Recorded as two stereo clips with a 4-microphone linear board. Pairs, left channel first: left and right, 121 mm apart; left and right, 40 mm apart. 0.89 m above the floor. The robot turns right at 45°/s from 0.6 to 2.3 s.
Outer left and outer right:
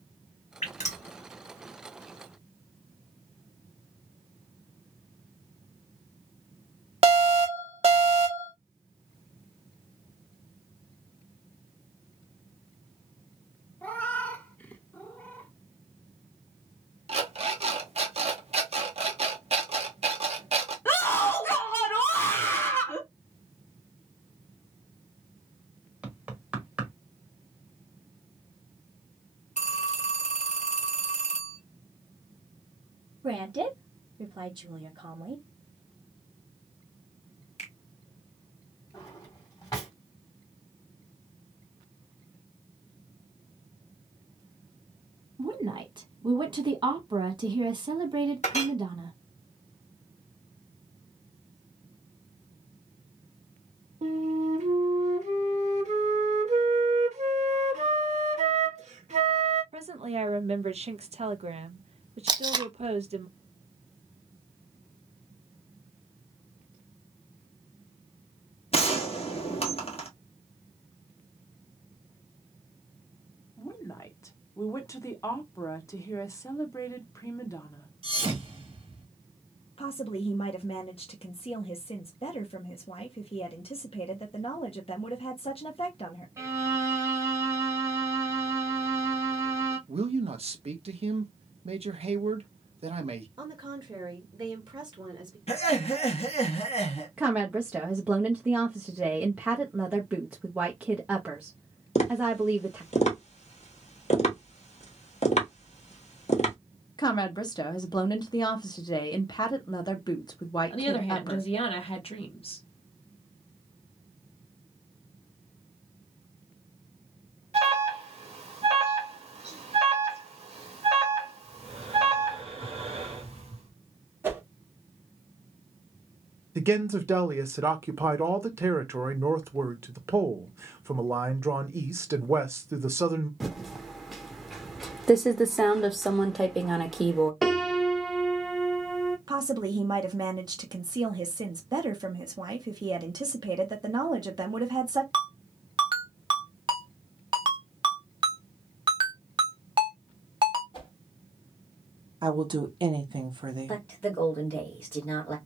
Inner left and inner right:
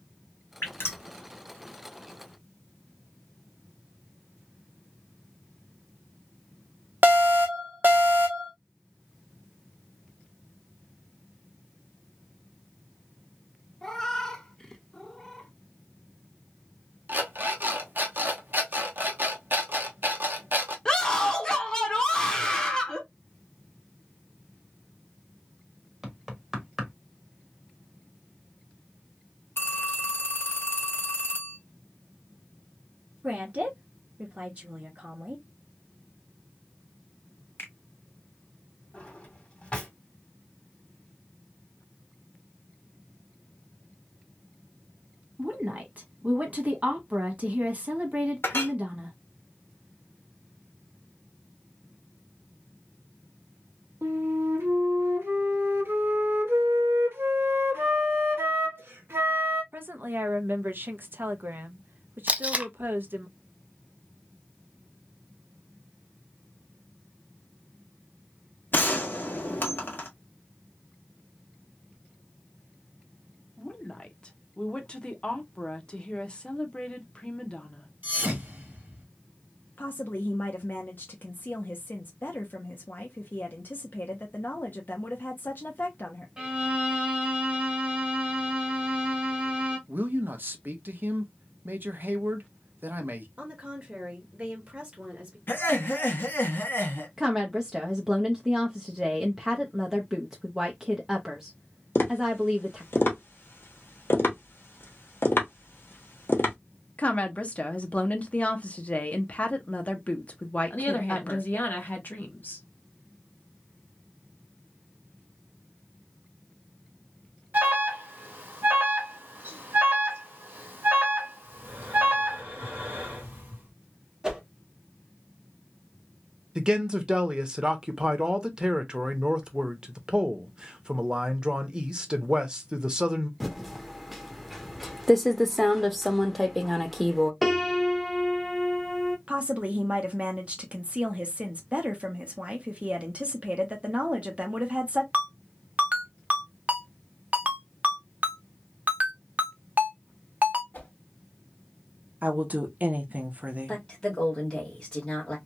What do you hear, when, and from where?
0.6 s dripping: 80° left, 1.5 m; by 1.1 s 75° left (ahead or behind), 1.5 m
7.0 s an alarm: 55° right (ahead or behind), 0.9 m
13.8 s a cat meowing: 15° left (ahead or behind), 0.5 m
17.1 s an alarm clock: 60° right (ahead or behind), 0.8 m
20.9 s a scream: 20° left (ahead or behind), 0.8 m
26.0 s knocking: 10° right (ahead or behind), 1.1 m
29.6 s a phone ringing: 80° left, 1.2 m
33.2 s a woman speaking: 40° right (ahead or behind), 0.8 m
37.6 s a finger snap: 65° left (ahead or behind), 1.5 m
38.9 s a drawer: 30° left (ahead or behind), 1.6 m
45.4 s a woman speaking: 40° right (ahead or behind), 1.3 m
48.4 s a clink: 80° left, 0.9 m
54.0 s a flute: 75° right (ahead or behind), 1.0 m
59.7 s a woman speaking: 60° right (ahead or behind), 0.6 m
62.3 s tape being pulled: 35° right (ahead or behind), 0.5 m
68.7 s a gunshot: 55° left (ahead or behind), 1.0 m
73.6 s a woman speaking: 25° left (ahead or behind), 0.7 m
78.0 s a thud: 50° right (ahead or behind), 1.3 m
79.8 s a woman speaking: 55° left (ahead or behind), 0.6 m
86.4 s a violin: 25° right (ahead or behind), 1.2 m
89.9 s a man speaking: 60° right (ahead or behind), 0.7 m
93.4 s a woman speaking: 40° right (ahead or behind), 1.0 m
95.5 s laughter: 60° left (ahead or behind), 1.1 m
97.2 s a woman speaking: 10° right (ahead or behind), 0.5 m
102.0 s tapping: 70° left (ahead or behind), 1.0 m
107.0 s a woman speaking: 35° left (ahead or behind), 0.6 m
110.7 s a woman speaking: 55° left (ahead or behind), 1.1 m
117.5 s an alarm: 60° right (ahead or behind), 1.4 m
121.4 s breathing: 60° right (ahead or behind), 1.7 m
124.2 s a whoosh: 20° right (ahead or behind), 0.8 m
126.5 s a man speaking: 20° right (ahead or behind), 0.7 m
133.4 s typing on a keyboard: centre (ahead or behind), 0.6 m
137.4 s a piano: centre (ahead or behind), 0.5 m
139.3 s a woman speaking: 35° right (ahead or behind), 0.7 m
145.1 s a ringtone: 40° right (ahead or behind), 0.8 m
150.7 s a whoosh: 45° left (ahead or behind), 1.0 m
152.2 s a woman speaking: 40° right (ahead or behind), 0.7 m
153.7 s a woman speaking: 20° left (ahead or behind), 1.3 m